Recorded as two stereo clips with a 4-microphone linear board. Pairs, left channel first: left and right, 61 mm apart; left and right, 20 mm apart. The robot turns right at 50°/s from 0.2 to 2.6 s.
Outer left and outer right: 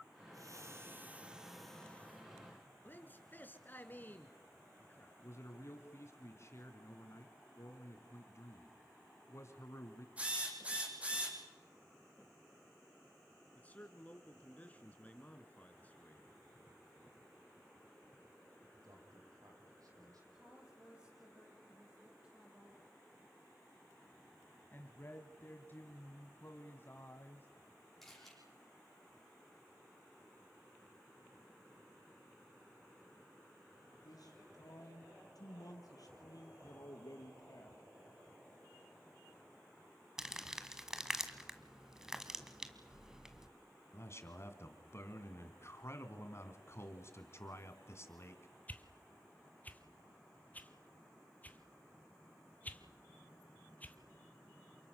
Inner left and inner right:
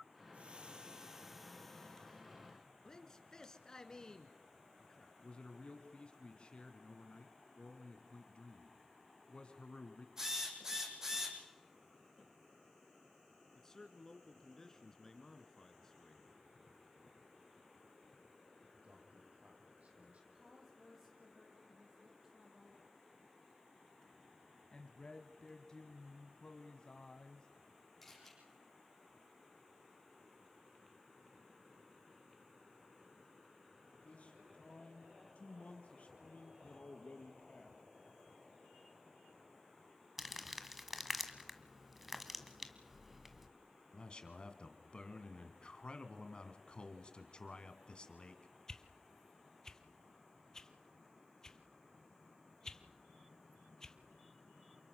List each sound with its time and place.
0.3 s frying: 65° right, 1.7 m; by 2.2 s 30° left, 1.7 m
2.8 s a man speaking: 30° left (ahead or behind), 2.5 m
5.2 s a man speaking: 45° left (ahead or behind), 2.5 m
10.2 s a drill: 20° right (ahead or behind), 5.5 m
13.6 s a man speaking: 25° left (ahead or behind), 2.5 m
18.7 s a man speaking: 70° right (ahead or behind), 7 m
20.3 s a woman speaking: 15° right (ahead or behind), 6.5 m
24.7 s a woman speaking: 35° left (ahead or behind), 1.2 m
28.0 s a camera shutter: 5° left (ahead or behind), 9.5 m
33.9 s a man speaking: 70° left (ahead or behind), 4.5 m
40.2 s crumpling: 10° right (ahead or behind), 1.6 m
43.9 s a man speaking: 45° left (ahead or behind), 2 m
48.7 s a whoosh: 25° left (ahead or behind), 1.2 m